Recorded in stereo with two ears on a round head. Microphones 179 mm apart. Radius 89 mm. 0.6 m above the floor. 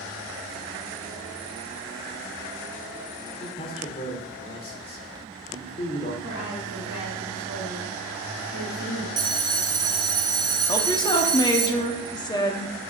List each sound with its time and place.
3.4 s a man speaking: 30° left (ahead or behind), 1.9 m
6.2 s a woman speaking: 80° left, 5.5 m
9.2 s a bell: 25° right (ahead or behind), 0.7 m
10.7 s a woman speaking: 20° left (ahead or behind), 1.0 m